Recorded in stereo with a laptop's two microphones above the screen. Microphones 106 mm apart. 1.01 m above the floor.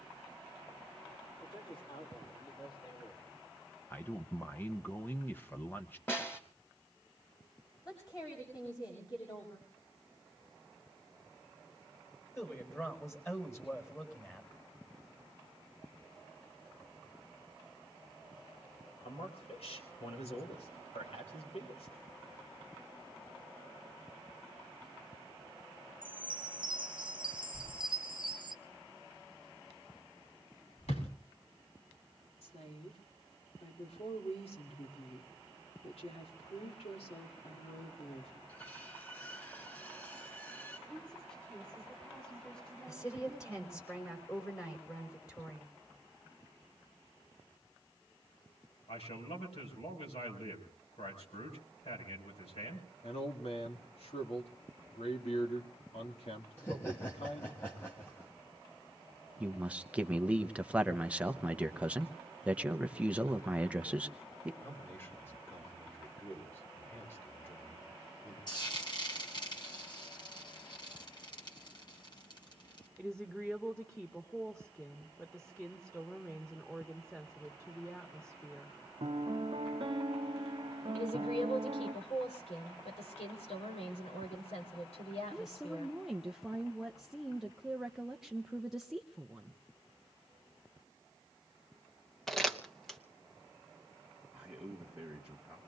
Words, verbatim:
I don't mind going if for lunch. Let's carry the things in and get it over. Sylvia Grant was always worth looking at. A marked fish, one of his oldest, perhaps his biggest. Slade, I before reasoned with you, but you have proved yourself unworthy of A city of tents sprang up overnight around Victoria. I shall love it as long as I live, cried Scrooge, patting it with his hand. An old man, shriveled, grey-bearded, unkempt, but with a title. You must give me leave to flatter myself, my dear cousin, that your refusal of my addresses... The combinations of complimentary goods enhanced the enjoyment. It is agreeable to keep a whole skin, but the skin still remains an organ sensitive to the atmosphere. It is agreeable to keep a whole skin, but the skin still remains an organ sensitive to the atmosphere. It was so annoying to find what seemed a clear recollection prove a deceitful one. I owe the fairy Jocasta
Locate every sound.
1.4 s a man speaking: 50° left (ahead or behind), 3.5 m
3.9 s a man speaking: 20° left (ahead or behind), 0.7 m
6.1 s a snare drum: 20° left (ahead or behind), 3 m
7.8 s a woman speaking: 40° left (ahead or behind), 6.5 m
12.3 s a man speaking: 25° left (ahead or behind), 5.5 m
19.0 s a man speaking: 80° left, 5 m
26.0 s a chime: 50° right (ahead or behind), 0.6 m
27.5 s a thud: 85° left, 4 m
32.4 s a woman speaking: 75° left (ahead or behind), 3 m
38.5 s cutlery clinking: 20° left (ahead or behind), 8.5 m
40.9 s a woman speaking: 10° left (ahead or behind), 4.5 m
42.9 s a woman speaking: 30° left (ahead or behind), 5 m
48.9 s a man speaking: 70° left (ahead or behind), 6 m
53.0 s a man speaking: 75° left (ahead or behind), 2.5 m
56.6 s laughter: 20° left (ahead or behind), 1.0 m
59.4 s a man speaking: 10° right (ahead or behind), 0.7 m
64.6 s a man speaking: 20° left (ahead or behind), 2.5 m
68.5 s frying: 45° left (ahead or behind), 2.5 m
73.0 s a woman speaking: 10° left (ahead or behind), 1.7 m
79.0 s a piano: 60° right (ahead or behind), 0.8 m
80.9 s a woman speaking: 85° left, 4 m
85.3 s a woman speaking: 5° right (ahead or behind), 0.5 m
92.3 s crumpling: 5° left (ahead or behind), 1.1 m
94.3 s a man speaking: 10° right (ahead or behind), 1.2 m